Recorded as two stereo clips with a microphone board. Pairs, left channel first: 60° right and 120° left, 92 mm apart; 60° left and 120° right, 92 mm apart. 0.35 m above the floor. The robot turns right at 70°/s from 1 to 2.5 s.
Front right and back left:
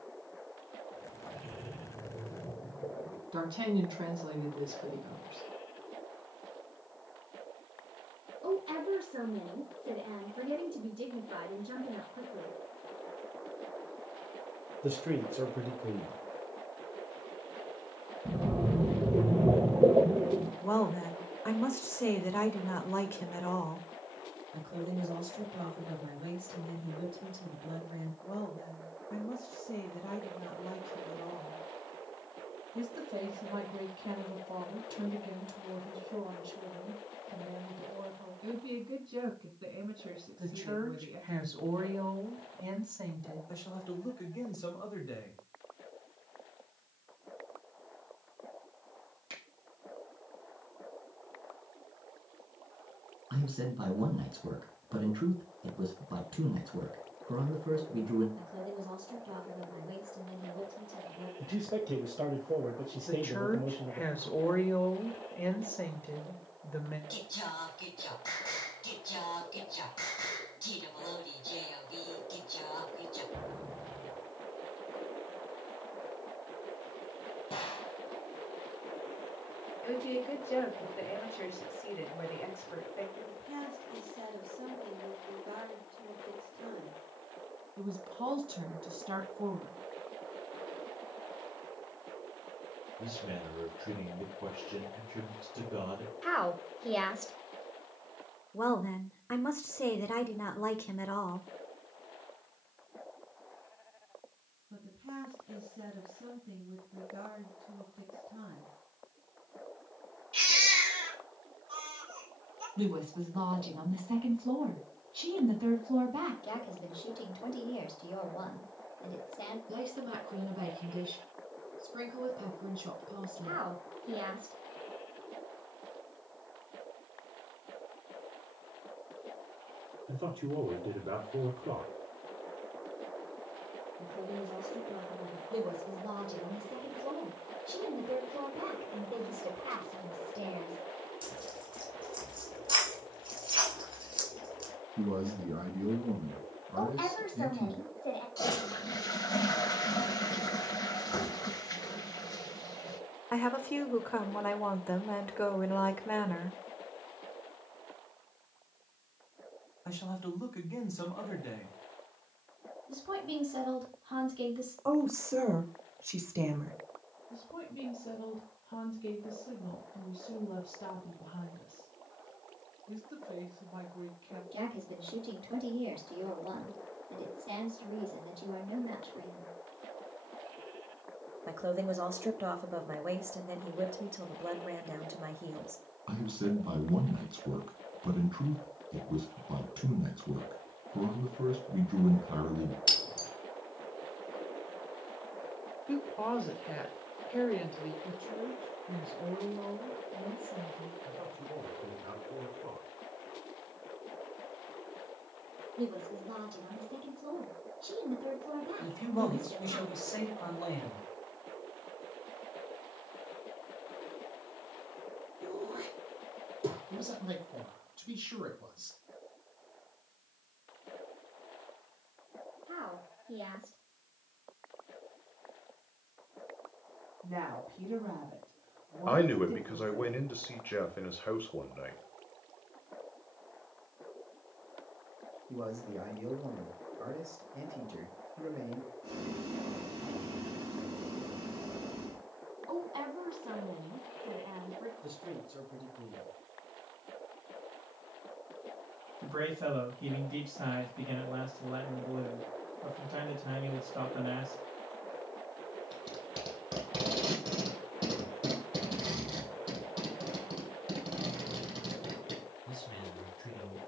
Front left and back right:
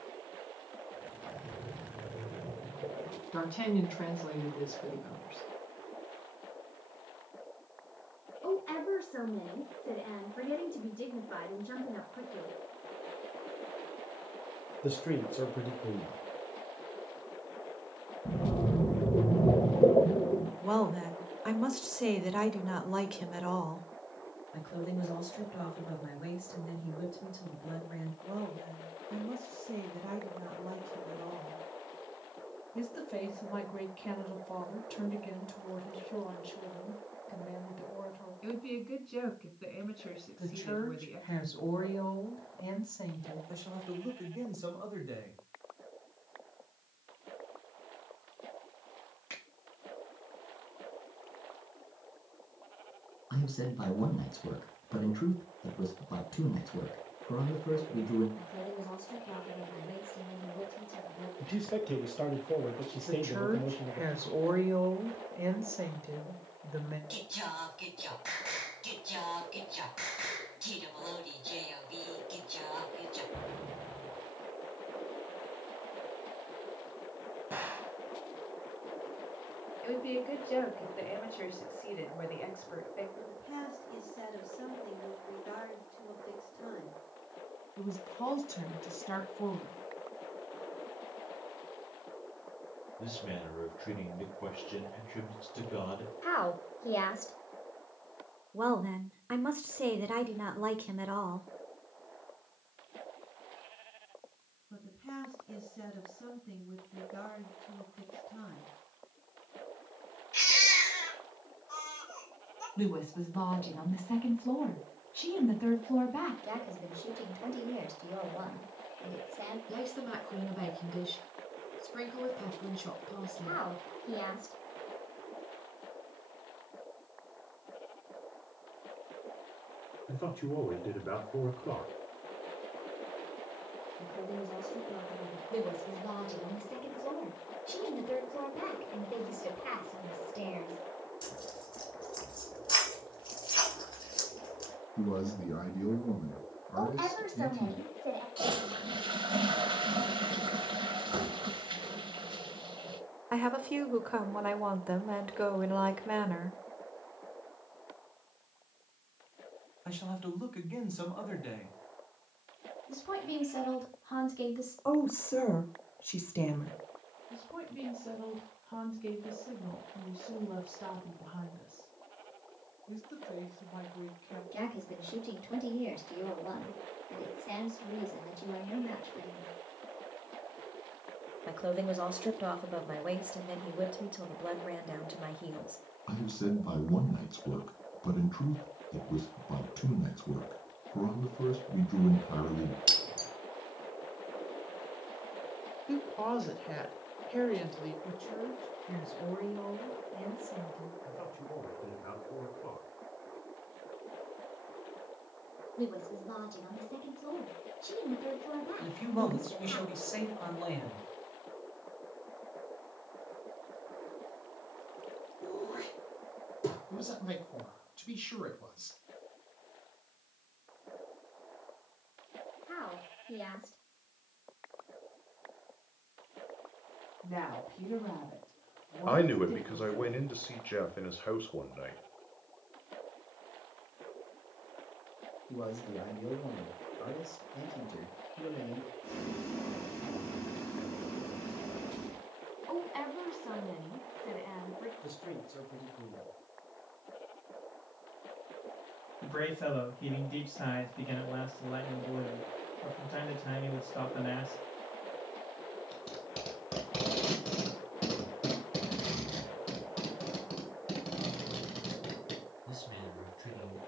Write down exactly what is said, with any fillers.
D'Artagnan translated this for the others. Oh, ever so many, said Anne, forgetting to be dignified and jumping up quickly. The streets are pretty clean. Well then, I must say that I do not like him at all. My clothing was all stripped off above my waist, and then he whipped me till the blood ran. Well then, I must say that I do not like him at all. Is the face of my great Canada father turned again toward his Huron children? Commanded the orator. It would be a good joke if the amateurs succeeded. The church the has aureoled and sainted. I shall have to look again some other day. I have said by one night's work, but in truth it was by two nights' work. For on the first we drew in. My clothing was all stripped off above my waist, and then he whipped me till the blood. The two spectators started forward, but she stayed the with the motion of the church has aureoled and sainted the men. Good job, good job, good job, good job. G O O D J O B, good job, good job. It would be a good joke if the amateurs succeeded where the expert failed. The past is said of something with regard to a fixed time. It was Paul's turn to start forward. This manner of treating the question attributes to God. How? He asked. Well then, I must say that I do not like him at all. But the past is said of something with regard to a fixed time. Louis was lodging on the second floor. She in the third floor back. Jack has been shooting twenty years to your one, and it stands. Place the mackerel in a baking dish. Sprinkle with pepper and chopped parsley. How? He asked. I thought you always did about four o'clock. My clothing was all stripped off above it. Louis was lodging on the second floor. She in the third floor back, and they used to pass on the stairs. Was the ideal woman. Oh, ever so many, said I have a few who come when I want them and go in like manner. I shall have to look again some other day. This point being settled, Hans gave this. Oh, sir, she stammered. This point being settled, Hans gave the signal, and we soon left Stoppy behind us. Is the face of my great cat. Jack has been shooting twenty years to your one, and it stands to reason that you are no match for him. My clothing was all stripped off above my waist, and then he whipped me till the blood ran down to my heels. I have said by one night's work, but in truth it was by two nights' work. For on the first we drew entirely. Two paws it had. Harry into the. The church has aureoled and sainted. I thought you always did about four o'clock. Louis was lodging on the second floor. She in the third floor back. In a few moments we shall be safe on land. It was at my corner. To be sure it was. How? He asked. Now, Peter Rabbit. I knew it because I went in to see Jeff in his house one night. He was the ideal woman, artist and teacher, who remained. Oh, ever so many, said Anne. The streets are pretty clean. The brave fellow, heaving deep sighs, began at last to lighten the balloon, but from time to time he would stop and ask, This manner of treating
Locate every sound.
1.2 s a splash: 175° left, 1.8 m; by 3.2 s 100° right, 1.8 m
3.3 s a woman speaking: 135° left, 3.5 m
8.4 s a woman speaking: 125° left, 4 m
14.8 s a man speaking: 100° left, 1.0 m
18.2 s a splash: 70° left, 1.2 m
20.6 s a woman speaking: 45° right, 1.0 m
24.5 s a woman speaking: 120° left, 5 m
28.2 s a woman speaking: 80° right, 1.2 m
32.7 s a woman speaking: 140° left, 3 m
38.4 s a woman speaking: 145° left, 3.5 m
40.4 s a woman speaking: 90° left, 2.5 m
43.5 s a man speaking: 85° right, 1.9 m
49.3 s a finger snap: 120° left, 3 m
53.3 s a man speaking: 95° left, 3.5 m
58.4 s a woman speaking: 125° left, 3 m
61.4 s a man speaking: 145° left, 1.3 m
63.1 s a woman speaking: 105° right, 1.3 m
67.1 s singing: 40° right, 3 m
73.3 s an explosion: 105° left, 3 m
77.5 s a gunshot: 55° right, 0.9 m
79.8 s a woman speaking: 5° right, 1.9 m
83.2 s a woman speaking: 120° left, 4.5 m
87.8 s a woman speaking: 115° left, 2 m
93.0 s a man speaking: 135° left, 3 m
96.2 s a woman speaking: 25° left, 1.1 m
98.5 s a woman speaking: 80° right, 0.9 m
104.7 s a woman speaking: 135° left, 5 m
110.3 s a baby crying: 120° left, 4.5 m
112.8 s a woman speaking: 125° left, 3 m
116.4 s a woman speaking: 70° right, 1.9 m
119.7 s a woman speaking: 145° left, 4 m
123.4 s a woman speaking: 100° left, 3 m
130.1 s a man speaking: 120° left, 4.5 m
134.0 s a woman speaking: 145° left, 3 m
135.5 s a woman speaking: 130° left, 4.5 m
141.2 s tearing paper: 95° left, 2.5 m
145.0 s a man speaking: 105° left, 3.5 m
146.8 s a woman speaking: 80° right, 2 m
148.4 s a toilet flushing: 105° right, 0.6 m
153.3 s a woman speaking: 80° right, 0.8 m
159.8 s a man speaking: 15° right, 2 m
162.9 s a woman speaking: 110° left, 3.5 m
164.8 s a woman speaking: 100° left, 1.2 m
167.3 s a woman speaking: 45° right, 2.5 m
172.9 s a woman speaking: 100° left, 2 m
174.5 s a woman speaking: 120° left, 4.5 m
181.5 s a woman speaking: 170° left, 1.1 m
186.1 s a man speaking: 95° left, 3 m
192.9 s breaking glass: 95° right, 1.9 m
195.9 s a woman speaking: 25° right, 1.0 m
198.0 s a woman speaking: 140° left, 4 m
201.1 s a man speaking: 115° left, 3.5 m
205.8 s a woman speaking: 115° left, 3.5 m
208.8 s a man speaking: 25° right, 3 m
215.4 s throat clearing: 120° left, 4.5 m
216.9 s a man speaking: 140° left, 3.5 m
222.7 s a woman speaking: 125° left, 4.5 m
227.2 s a woman speaking: 115° left, 3 m
229.1 s a man speaking: straight ahead, 1.1 m
235.5 s a man speaking: 85° left, 1.7 m
239.0 s boiling: 120° left, 4 m
242.7 s a woman speaking: 145° left, 3 m
245.0 s a man speaking: 110° left, 3.5 m
249.2 s a man speaking: 125° left, 2.5 m
255.9 s tape being pulled: 140° left, 3 m
262.7 s a man speaking: 80° right, 2.5 m